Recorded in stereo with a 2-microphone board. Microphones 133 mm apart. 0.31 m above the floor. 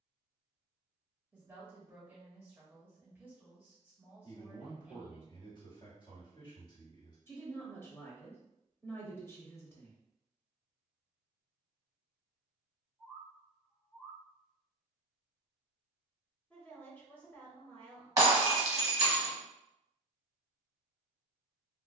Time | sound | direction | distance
1.3 | a woman speaking | 15° right (ahead or behind) | 1.2 m
4.2 | a man speaking | 35° left (ahead or behind) | 1.9 m
7.3 | a woman speaking | 20° left (ahead or behind) | 0.9 m
13.0 | a bird | 10° right (ahead or behind) | 1.2 m
16.5 | a woman speaking | 10° left (ahead or behind) | 1.2 m
18.2 | breaking glass | 25° right (ahead or behind) | 1.2 m